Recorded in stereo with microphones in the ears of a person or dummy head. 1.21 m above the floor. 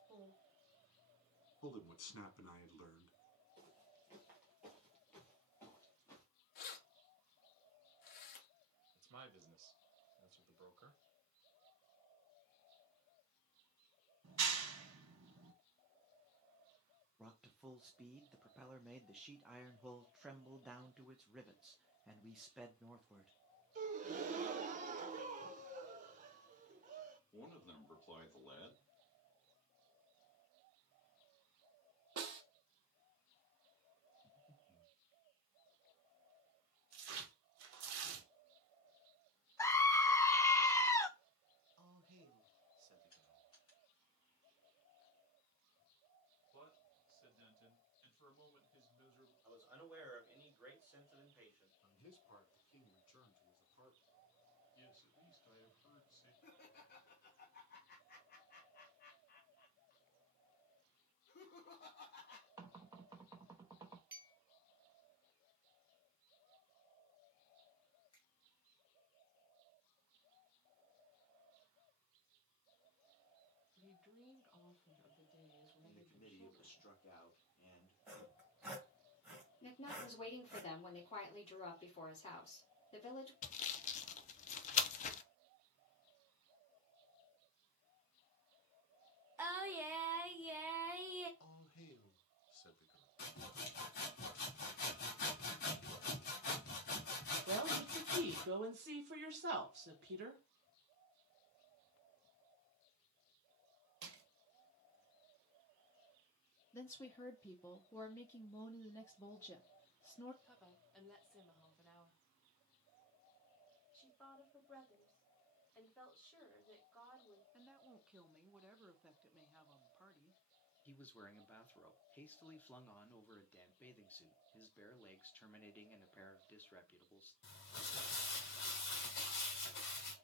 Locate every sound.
0.1 s a woman speaking: 5° right (ahead or behind), 2 m
1.6 s a man speaking: 70° left (ahead or behind), 1.6 m
3.6 s footsteps: 20° right (ahead or behind), 1.6 m; by 6.2 s 15° left (ahead or behind), 2.5 m
6.5 s keys jangling: 50° left (ahead or behind), 0.6 m
8.9 s a man speaking: 85° right, 1.4 m
14.2 s a clap: 80° right, 1.6 m
17.2 s a man speaking: centre (ahead or behind), 0.6 m
23.8 s a gasp: 30° right (ahead or behind), 0.6 m
27.3 s a man speaking: 10° left (ahead or behind), 2 m
32.2 s a snare drum: 55° right (ahead or behind), 1.0 m
34.2 s breathing: 10° left (ahead or behind), 1.0 m
36.9 s tearing paper: 75° right (ahead or behind), 1.3 m
39.6 s a scream: 15° left (ahead or behind), 0.6 m
41.8 s a man speaking: 85° right, 1.5 m
43.1 s crushing: 25° left (ahead or behind), 2.5 m
46.5 s a man speaking: 65° right (ahead or behind), 2 m
49.4 s a man speaking: 5° right (ahead or behind), 2.0 m
51.8 s a man speaking: 65° left (ahead or behind), 2 m
54.8 s a man speaking: 20° left (ahead or behind), 2.5 m
56.4 s laughter: 50° left (ahead or behind), 0.9 m
62.6 s knocking: 20° right (ahead or behind), 0.6 m
64.1 s a clink: 10° right (ahead or behind), 1.3 m
68.1 s a finger snap: 25° left (ahead or behind), 2.0 m
73.8 s a woman speaking: centre (ahead or behind), 1.5 m
75.8 s a man speaking: 40° left (ahead or behind), 1.9 m
78.1 s sawing: 5° right (ahead or behind), 1.6 m
79.6 s a woman speaking: 35° left (ahead or behind), 2 m
83.4 s sawing: 35° left (ahead or behind), 0.5 m
89.4 s singing: 5° right (ahead or behind), 0.5 m
91.4 s a man speaking: 70° left (ahead or behind), 1.1 m
93.2 s sawing: 45° left (ahead or behind), 1.6 m
97.5 s a woman speaking: 45° right (ahead or behind), 1.2 m
104.0 s crushing: 70° right (ahead or behind), 1.9 m
106.7 s a woman speaking: 10° left (ahead or behind), 0.5 m
110.4 s a woman speaking: centre (ahead or behind), 1.5 m
113.9 s a woman speaking: 10° left (ahead or behind), 2.5 m
117.5 s a woman speaking: 5° right (ahead or behind), 0.6 m
120.8 s a man speaking: 10° left (ahead or behind), 0.7 m
127.4 s crumpling: 50° left (ahead or behind), 1.4 m